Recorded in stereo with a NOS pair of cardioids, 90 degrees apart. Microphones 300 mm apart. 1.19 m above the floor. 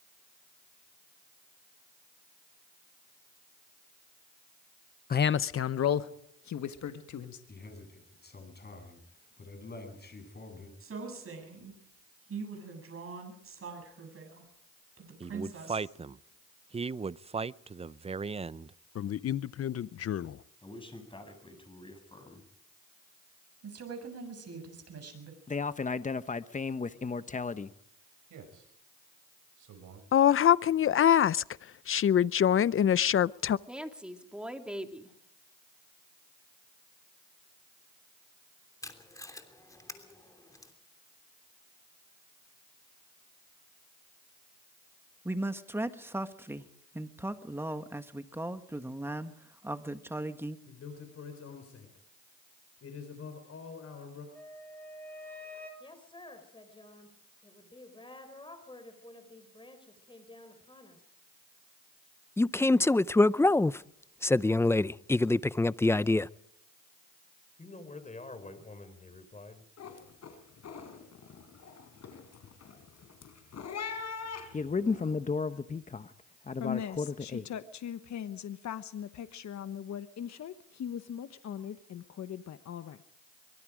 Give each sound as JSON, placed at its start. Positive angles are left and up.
{"t": 5.1, "sound": "a man speaking", "azimuth_deg": 30, "distance_m": 0.7}
{"t": 7.5, "sound": "a man speaking", "azimuth_deg": 30, "distance_m": 9.0}
{"t": 10.8, "sound": "a woman speaking", "azimuth_deg": -45, "distance_m": 8.0}
{"t": 15.2, "sound": "a man speaking", "azimuth_deg": -20, "distance_m": 0.6}
{"t": 18.9, "sound": "a man speaking", "azimuth_deg": 50, "distance_m": 0.7}
{"t": 20.6, "sound": "a man speaking", "azimuth_deg": 15, "distance_m": 7.5}
{"t": 23.6, "sound": "a woman speaking", "azimuth_deg": -50, "distance_m": 7.0}
{"t": 25.5, "sound": "a man speaking", "azimuth_deg": 25, "distance_m": 1.2}
{"t": 28.3, "sound": "a man speaking", "azimuth_deg": -70, "distance_m": 7.0}
{"t": 30.1, "sound": "a woman speaking", "azimuth_deg": 40, "distance_m": 0.6}
{"t": 33.7, "sound": "a woman speaking", "azimuth_deg": -5, "distance_m": 2.5}
{"t": 38.8, "sound": "tape being pulled", "azimuth_deg": 10, "distance_m": 3.0}
{"t": 45.2, "sound": "a man speaking", "azimuth_deg": -5, "distance_m": 1.7}
{"t": 50.7, "sound": "a man speaking", "azimuth_deg": 50, "distance_m": 4.5}
{"t": 54.4, "sound": "a flute", "azimuth_deg": 5, "distance_m": 6.0}
{"t": 55.8, "sound": "a woman speaking", "azimuth_deg": 15, "distance_m": 4.5}
{"t": 62.4, "sound": "a man speaking", "azimuth_deg": 10, "distance_m": 0.5}
{"t": 67.6, "sound": "a man speaking", "azimuth_deg": 25, "distance_m": 4.5}
{"t": 69.8, "sound": "a cat meowing", "azimuth_deg": 55, "distance_m": 4.5}
{"t": 74.5, "sound": "a man speaking", "azimuth_deg": 25, "distance_m": 1.0}
{"t": 76.6, "sound": "a woman speaking", "azimuth_deg": 65, "distance_m": 1.2}
{"t": 80.2, "sound": "a woman speaking", "azimuth_deg": 55, "distance_m": 1.1}